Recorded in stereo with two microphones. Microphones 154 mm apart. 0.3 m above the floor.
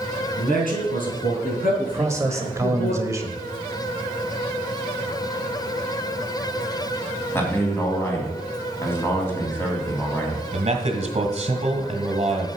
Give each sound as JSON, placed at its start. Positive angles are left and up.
{"t": 0.4, "sound": "a man speaking", "side_deg": 65, "distance_m": 3.0}
{"t": 1.9, "sound": "a man speaking", "side_deg": -20, "distance_m": 1.1}
{"t": 7.3, "sound": "a man speaking", "side_deg": 15, "distance_m": 2.5}
{"t": 10.5, "sound": "a man speaking", "side_deg": -45, "distance_m": 1.5}